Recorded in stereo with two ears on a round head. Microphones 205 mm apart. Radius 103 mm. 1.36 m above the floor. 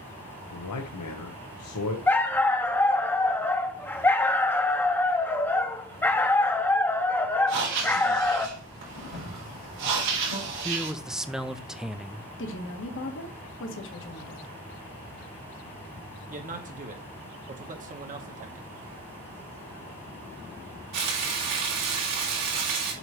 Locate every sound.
0.5 s a man speaking: 85° left, 1.0 m
2.1 s a dog barking: 10° left (ahead or behind), 0.8 m
7.5 s breathing: 85° right, 4 m
10.7 s a man speaking: centre (ahead or behind), 0.6 m
12.4 s a woman speaking: 55° left (ahead or behind), 1.5 m
16.3 s a man speaking: 35° right (ahead or behind), 1.0 m
20.9 s frying: 85° right, 4 m